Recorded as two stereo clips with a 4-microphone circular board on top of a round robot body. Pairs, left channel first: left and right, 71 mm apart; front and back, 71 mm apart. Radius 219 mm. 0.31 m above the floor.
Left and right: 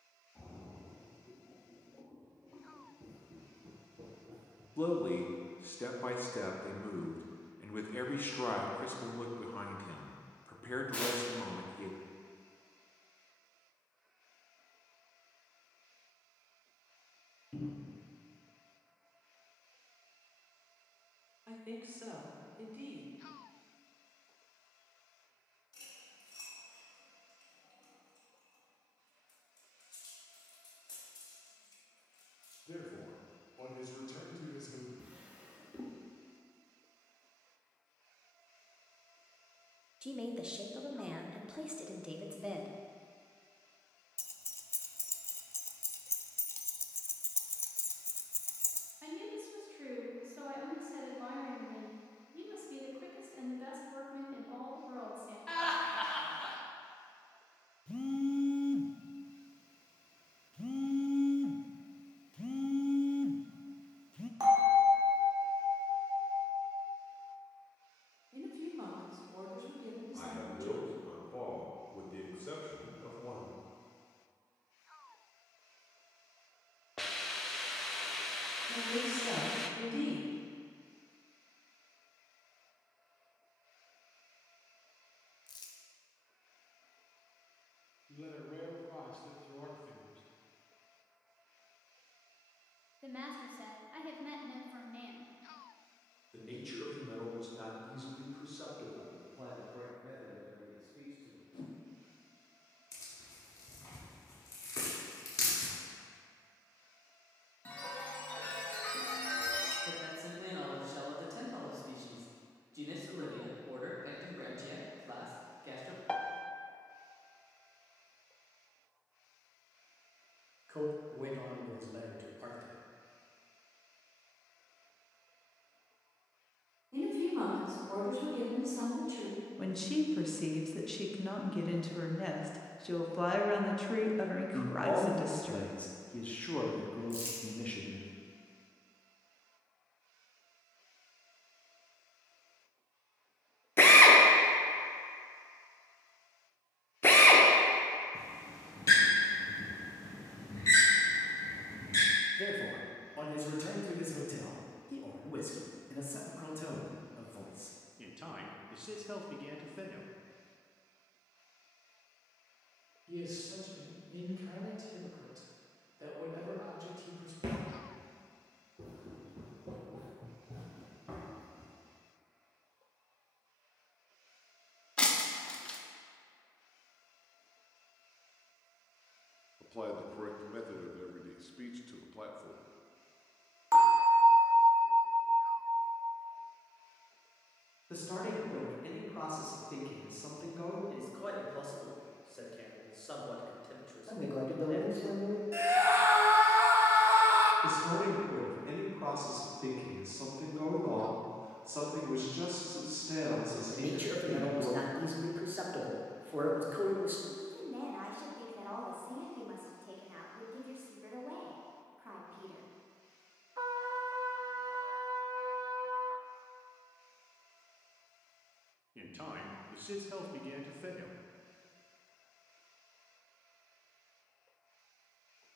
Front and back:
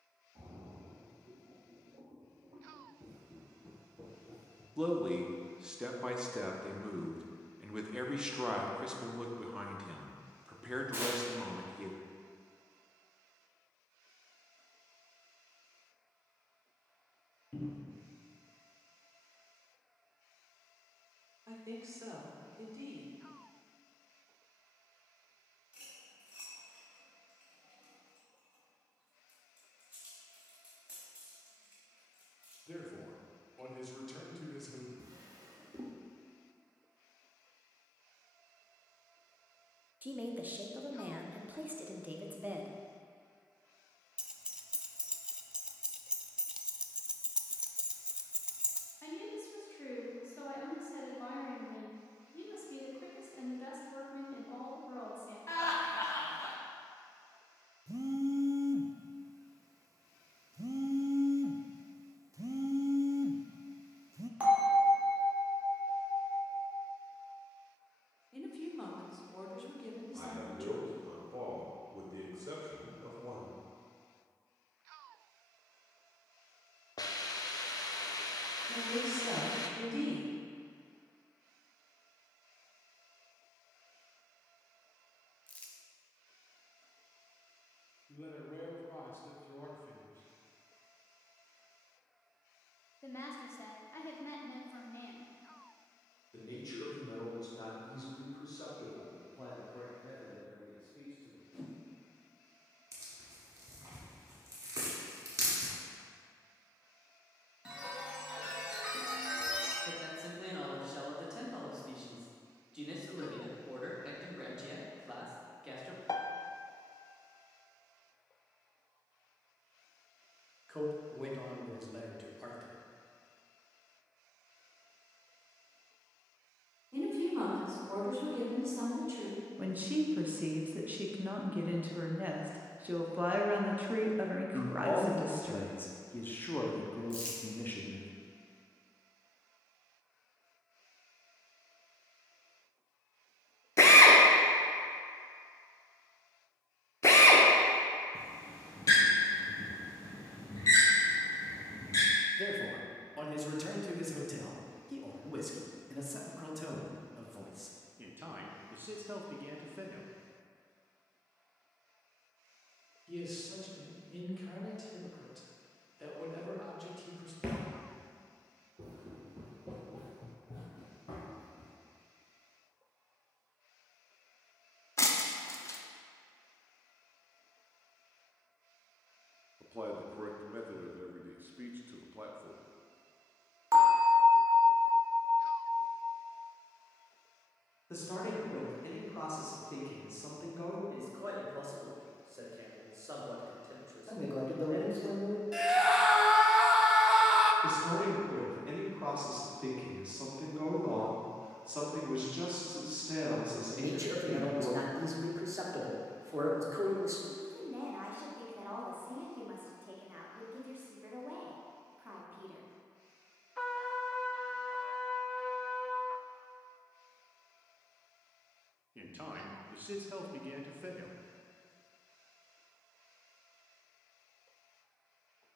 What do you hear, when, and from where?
0.3 s a splash: 165° left, 0.9 m
3.0 s footsteps: 125° right, 0.7 m; by 4.7 s 65° right, 1.1 m
4.8 s a man speaking: 110° left, 0.9 m
10.9 s tearing paper: 145° left, 1.5 m
17.5 s a cupboard door: 15° left, 1.6 m
21.5 s a woman speaking: 150° right, 1.3 m
25.7 s cutlery clinking: 110° left, 1.8 m
32.7 s a man speaking: 90° left, 1.4 m
35.0 s a drawer: 160° right, 0.9 m
40.0 s a woman speaking: 150° right, 0.9 m
44.2 s keys jangling: 110° left, 0.6 m
49.0 s a woman speaking: 45° right, 1.8 m
55.5 s laughter: 15° left, 1.1 m
57.9 s a phone buzzing: 165° left, 0.6 m
64.4 s a bell: 110° right, 1.6 m
68.3 s a woman speaking: 85° right, 1.3 m
70.1 s a man speaking: 150° left, 1.3 m
77.0 s a hiss: straight ahead, 0.7 m
78.7 s a woman speaking: 100° left, 1.9 m
85.5 s crumpling: 75° left, 0.6 m
88.1 s a man speaking: 25° left, 1.4 m
93.0 s a woman speaking: 30° right, 1.1 m
96.3 s a man speaking: 5° right, 1.9 m
99.2 s a man speaking: 60° right, 1.4 m
101.5 s a whoosh: 85° left, 0.6 m
102.9 s tearing paper: 130° left, 1.2 m
107.7 s a chime: 115° left, 1.6 m
109.8 s a man speaking: 105° right, 1.7 m
116.1 s a piano: 15° left, 0.6 m
120.7 s a man speaking: 95° right, 1.5 m
126.9 s a woman speaking: 130° right, 2 m
129.6 s a woman speaking: 165° left, 1.0 m
134.5 s a man speaking: 35° left, 1.0 m
137.1 s crumpling: 60° right, 1.7 m
143.8 s a drill: 40° left, 1.1 m
148.2 s a squeak: 45° left, 1.4 m
152.4 s a man speaking: 90° left, 1.3 m
158.0 s a man speaking: 160° right, 0.9 m
163.1 s a man speaking: 90° right, 1.8 m
167.4 s a thud: 85° right, 0.7 m
168.8 s footsteps: 135° right, 1.3 m; by 171.7 s straight ahead, 1.6 m
175.0 s breaking glass: 20° left, 0.8 m
179.6 s a man speaking: straight behind, 0.9 m
183.7 s a bell: 135° right, 1.1 m
187.9 s a man speaking: 35° left, 1.8 m
190.9 s a man speaking: 170° left, 1.5 m
194.1 s a man speaking: 50° left, 1.9 m
195.5 s a scream: 100° right, 1.0 m
197.6 s a man speaking: 120° right, 1.9 m
203.7 s a man speaking: 150° right, 1.3 m
207.3 s a woman speaking: 135° right, 1.4 m
213.6 s a trumpet: 80° right, 0.5 m
218.9 s a man speaking: 135° right, 1.0 m